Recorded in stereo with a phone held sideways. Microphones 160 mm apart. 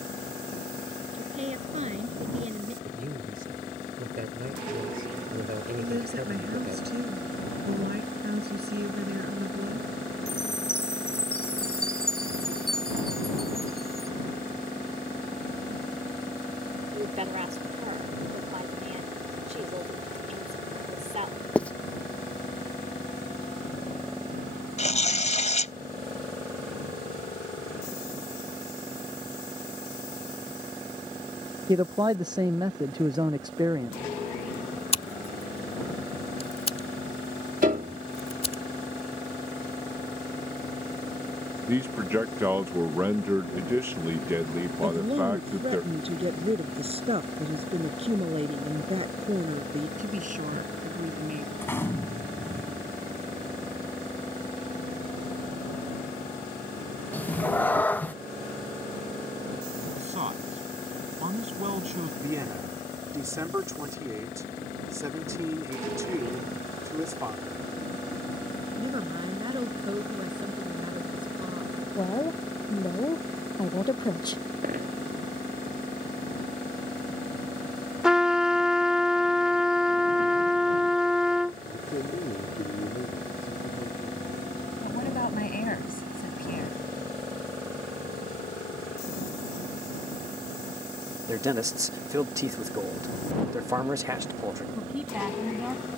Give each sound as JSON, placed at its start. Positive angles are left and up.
{"t": 1.1, "sound": "a woman speaking", "side_deg": -45}
{"t": 2.8, "sound": "a man speaking", "side_deg": -65}
{"t": 5.8, "sound": "a woman speaking", "side_deg": -85}
{"t": 10.3, "sound": "a chime", "side_deg": 80}
{"t": 16.9, "sound": "a woman speaking", "side_deg": -45}
{"t": 21.6, "sound": "writing", "side_deg": 10}
{"t": 24.8, "sound": "tearing paper", "side_deg": 45}
{"t": 31.7, "sound": "a man speaking", "side_deg": -25}
{"t": 34.9, "sound": "scissors", "side_deg": 35}
{"t": 37.6, "sound": "a piano", "side_deg": -55}
{"t": 41.7, "sound": "a man speaking", "side_deg": -15}
{"t": 44.8, "sound": "a woman speaking", "side_deg": -35}
{"t": 50.0, "sound": "a woman speaking", "side_deg": -55}
{"t": 51.5, "sound": "a gunshot", "side_deg": 15}
{"t": 57.1, "sound": "a cat meowing", "side_deg": 10}
{"t": 60.0, "sound": "a man speaking", "side_deg": -45}
{"t": 62.2, "sound": "a man speaking", "side_deg": -20}
{"t": 68.8, "sound": "a woman speaking", "side_deg": -30}
{"t": 72.0, "sound": "a woman speaking", "side_deg": 25}
{"t": 74.6, "sound": "a dropped coin", "side_deg": -60}
{"t": 78.0, "sound": "a trumpet", "side_deg": -5}
{"t": 81.7, "sound": "a man speaking", "side_deg": 45}
{"t": 84.8, "sound": "a woman speaking", "side_deg": 60}
{"t": 91.3, "sound": "a man speaking", "side_deg": -20}
{"t": 94.8, "sound": "a woman speaking", "side_deg": -10}